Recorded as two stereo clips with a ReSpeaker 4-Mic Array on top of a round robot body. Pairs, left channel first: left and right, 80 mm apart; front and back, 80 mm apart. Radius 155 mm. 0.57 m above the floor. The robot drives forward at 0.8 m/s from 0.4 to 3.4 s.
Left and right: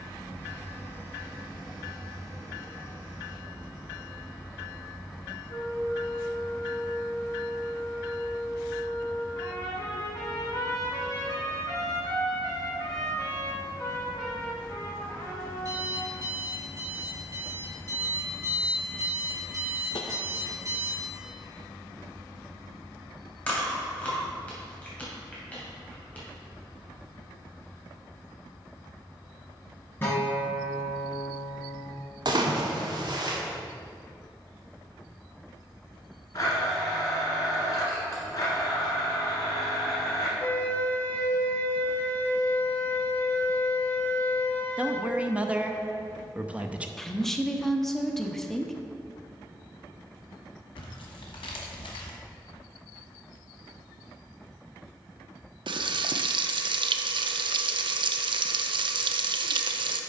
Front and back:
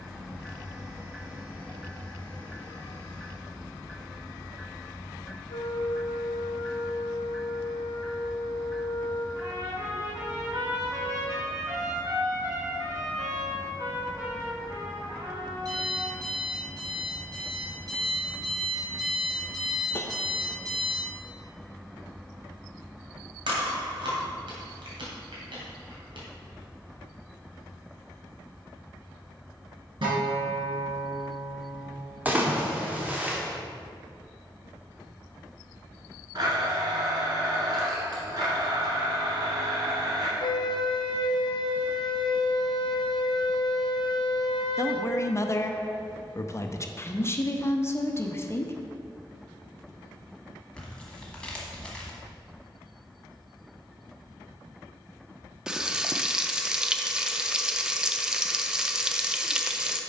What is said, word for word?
Don't worry, Mother, replied the child. Can she be found, sir, do you think?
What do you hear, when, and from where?
5.5 s a flute: 30° left, 0.6 m
9.3 s a trumpet: 135° left, 3 m
15.7 s an alarm clock: 135° right, 2.5 m
19.9 s tapping: 60° left, 0.5 m
23.5 s chewing: 165° left, 3 m
30.0 s a guitar: 155° left, 3 m
32.2 s a splash: 110° right, 1.5 m
36.4 s a blender: 140° left, 1.7 m
40.4 s a flute: 25° left, 0.7 m
44.8 s a man speaking: 25° right, 0.7 m
47.0 s a woman speaking: 10° left, 1.1 m
50.8 s tearing paper: 80° left, 1.1 m
55.7 s frying: 100° right, 0.6 m